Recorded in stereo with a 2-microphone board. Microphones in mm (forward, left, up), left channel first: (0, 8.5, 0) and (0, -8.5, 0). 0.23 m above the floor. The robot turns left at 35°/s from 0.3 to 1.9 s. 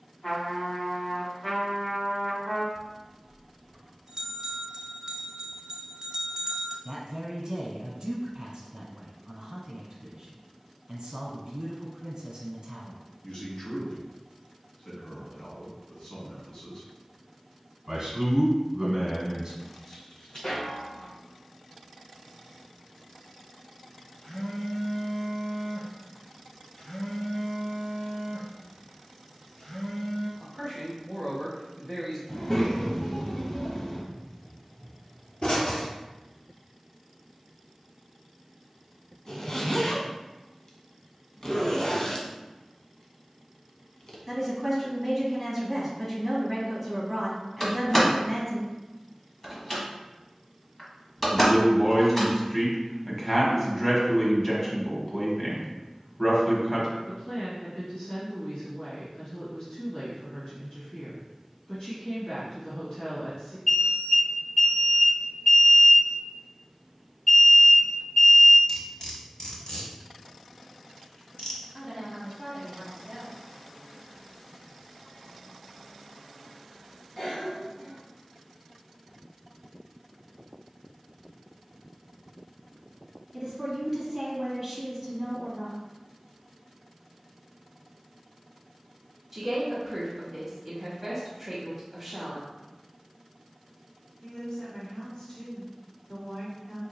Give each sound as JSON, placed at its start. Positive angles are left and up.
{"t": 0.2, "sound": "a trumpet", "azimuth_deg": 90, "distance_m": 1.8}
{"t": 2.8, "sound": "a bell", "side_deg": -40, "distance_m": 0.8}
{"t": 6.8, "sound": "a man speaking", "side_deg": -45, "distance_m": 1.4}
{"t": 13.2, "sound": "a man speaking", "side_deg": 50, "distance_m": 1.5}
{"t": 17.9, "sound": "a man speaking", "side_deg": -30, "distance_m": 1.4}
{"t": 19.6, "sound": "footsteps", "side_deg": 15, "distance_m": 0.7}
{"t": 24.2, "sound": "a phone buzzing", "side_deg": 50, "distance_m": 0.9}
{"t": 30.4, "sound": "a man speaking", "side_deg": 30, "distance_m": 1.0}
{"t": 32.3, "sound": "a child speaking", "side_deg": 20, "distance_m": 0.6}
{"t": 34.1, "sound": "a pop", "side_deg": 55, "distance_m": 1.2}
{"t": 39.3, "sound": "a zipper", "side_deg": 40, "distance_m": 0.8}
{"t": 44.3, "sound": "a woman speaking", "side_deg": 5, "distance_m": 1.9}
{"t": 47.6, "sound": "a door slam", "side_deg": 20, "distance_m": 1.1}
{"t": 51.3, "sound": "a man speaking", "side_deg": 15, "distance_m": 1.1}
{"t": 57.1, "sound": "a woman speaking", "side_deg": 40, "distance_m": 1.7}
{"t": 63.7, "sound": "an alarm", "side_deg": 65, "distance_m": 1.9}
{"t": 68.7, "sound": "cutlery clinking", "side_deg": 40, "distance_m": 1.0}
{"t": 71.7, "sound": "a woman speaking", "side_deg": 5, "distance_m": 1.1}
{"t": 77.2, "sound": "a cough", "side_deg": 30, "distance_m": 1.6}
{"t": 83.3, "sound": "a woman speaking", "side_deg": -15, "distance_m": 1.2}
{"t": 89.3, "sound": "a woman speaking", "side_deg": -10, "distance_m": 1.0}
{"t": 94.2, "sound": "a woman speaking", "side_deg": 45, "distance_m": 1.5}